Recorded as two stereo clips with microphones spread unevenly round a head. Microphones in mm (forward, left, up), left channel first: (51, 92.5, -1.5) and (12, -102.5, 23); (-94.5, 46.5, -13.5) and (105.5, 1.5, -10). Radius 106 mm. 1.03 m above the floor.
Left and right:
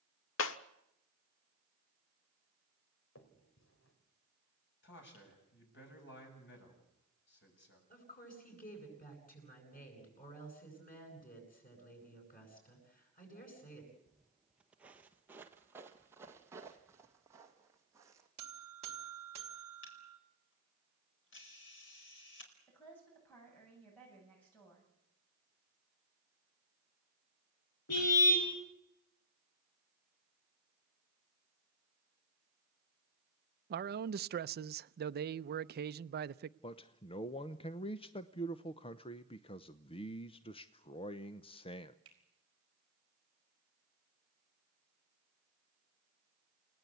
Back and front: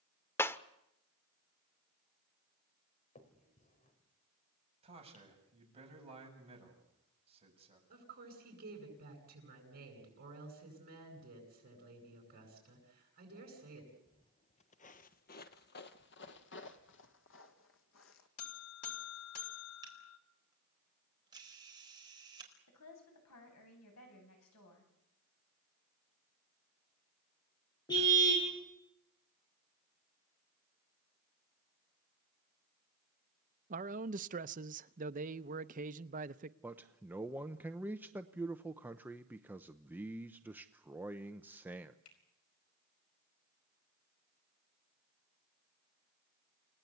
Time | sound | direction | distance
0.4 | breaking glass | 90° left | 0.9 m
3.1 | a finger snap | 110° left | 4.5 m
4.8 | a man speaking | 50° left | 7.5 m
7.9 | a woman speaking | 30° left | 9 m
14.1 | footsteps | 170° right | 1.0 m
18.4 | a buzzer | 165° right | 2.5 m
19.8 | a camera shutter | 60° left | 4.5 m
22.7 | a woman speaking | 160° left | 8.5 m
27.9 | a car horn | 95° left | 8 m
33.7 | a man speaking | 65° right | 0.6 m
36.6 | a man speaking | 65° left | 0.7 m
42.0 | a finger snap | 170° right | 5 m